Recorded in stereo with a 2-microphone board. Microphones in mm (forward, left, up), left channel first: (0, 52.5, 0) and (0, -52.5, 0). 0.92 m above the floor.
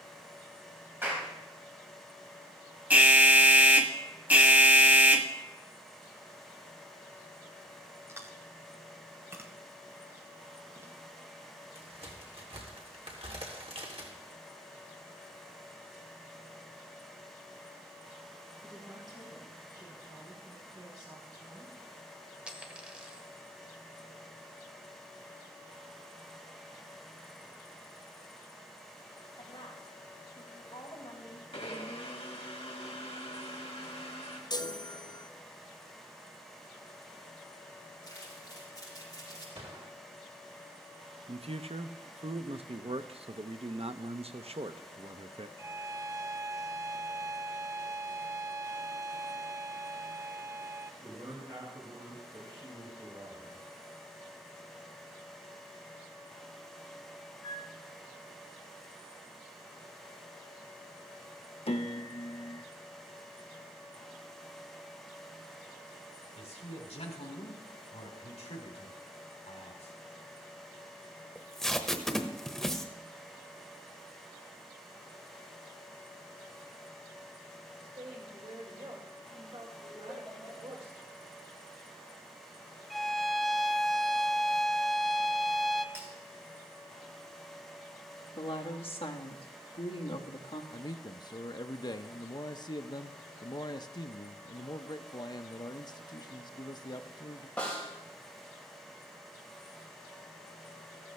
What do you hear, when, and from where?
1.0 s a clap: 20° right (ahead or behind), 3.5 m
2.9 s an alarm: 20° right (ahead or behind), 1.0 m
8.1 s chewing: 25° right (ahead or behind), 1.0 m
11.8 s a crack: 70° right (ahead or behind), 2.5 m
18.6 s a woman speaking: 40° right (ahead or behind), 7.5 m
22.5 s a dropped coin: 10° right (ahead or behind), 1.5 m
29.4 s a woman speaking: 60° left (ahead or behind), 4 m
31.5 s a blender: 70° left (ahead or behind), 2.5 m
34.5 s a chime: 40° left (ahead or behind), 0.5 m
38.0 s crumpling: 40° left (ahead or behind), 5.5 m
39.5 s a gunshot: 75° right (ahead or behind), 3.5 m
41.3 s a man speaking: 70° right (ahead or behind), 0.6 m
45.6 s a violin: 35° right (ahead or behind), 0.6 m
51.0 s a man speaking: 45° right (ahead or behind), 4.5 m
57.4 s a flute: 30° left (ahead or behind), 5.5 m
61.7 s a piano: 70° left (ahead or behind), 0.7 m
66.3 s a man speaking: 85° left, 2.5 m
71.3 s tape being pulled: 5° left (ahead or behind), 1.0 m
77.8 s a woman speaking: 65° right (ahead or behind), 4 m
79.9 s a giggle: 5° left (ahead or behind), 6.5 m
82.9 s a violin: centre (ahead or behind), 0.6 m
86.0 s breaking glass: 25° right (ahead or behind), 3.5 m
88.4 s a woman speaking: 65° left (ahead or behind), 1.4 m
90.7 s a man speaking: 40° left (ahead or behind), 0.5 m
97.6 s a snare drum: 15° left (ahead or behind), 4 m